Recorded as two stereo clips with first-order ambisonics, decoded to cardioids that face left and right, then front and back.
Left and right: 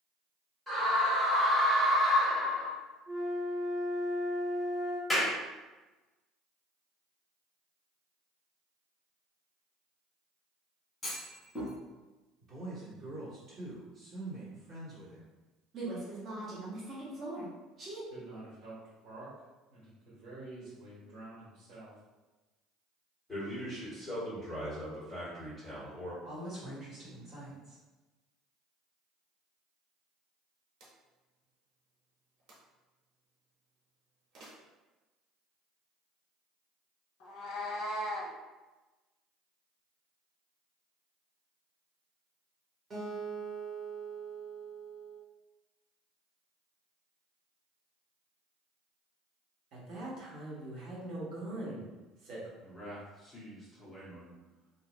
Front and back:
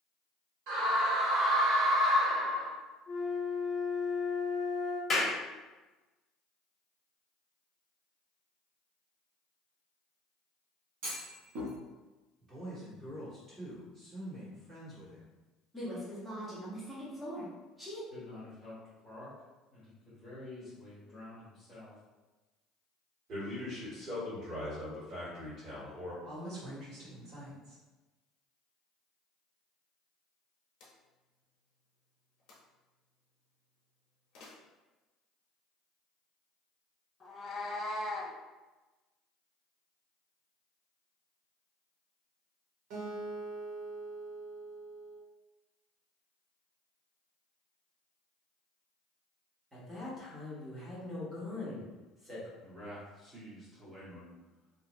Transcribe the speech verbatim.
Boys and girls, too, soon made friends with him. Louis was lodging on the second floor. She could not have helped Quark, and he could very easily have drowned himself. Their leadership seldom dries up a factory town or always were interested in science. At that time you had no gun, said Wrath seized Telemun.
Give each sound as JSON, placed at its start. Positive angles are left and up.
{"t": 0.7, "sound": "a scream", "azimuth_deg": -175, "distance_m": 1.4}
{"t": 3.1, "sound": "a flute", "azimuth_deg": -45, "distance_m": 0.7}
{"t": 5.1, "sound": "a clap", "azimuth_deg": 25, "distance_m": 1.0}
{"t": 11.0, "sound": "a clunk", "azimuth_deg": 175, "distance_m": 1.1}
{"t": 12.4, "sound": "a man speaking", "azimuth_deg": -135, "distance_m": 1.6}
{"t": 15.7, "sound": "a woman speaking", "azimuth_deg": -100, "distance_m": 0.9}
{"t": 18.1, "sound": "a man speaking", "azimuth_deg": -90, "distance_m": 1.2}
{"t": 23.3, "sound": "a man speaking", "azimuth_deg": 170, "distance_m": 1.8}
{"t": 26.2, "sound": "a woman speaking", "azimuth_deg": -160, "distance_m": 1.8}
{"t": 30.8, "sound": "a drawer", "azimuth_deg": -45, "distance_m": 0.9}
{"t": 37.2, "sound": "a cat meowing", "azimuth_deg": 70, "distance_m": 0.6}
{"t": 42.9, "sound": "a guitar", "azimuth_deg": -160, "distance_m": 1.0}
{"t": 49.7, "sound": "a man speaking", "azimuth_deg": -115, "distance_m": 1.0}
{"t": 52.6, "sound": "a man speaking", "azimuth_deg": 145, "distance_m": 0.7}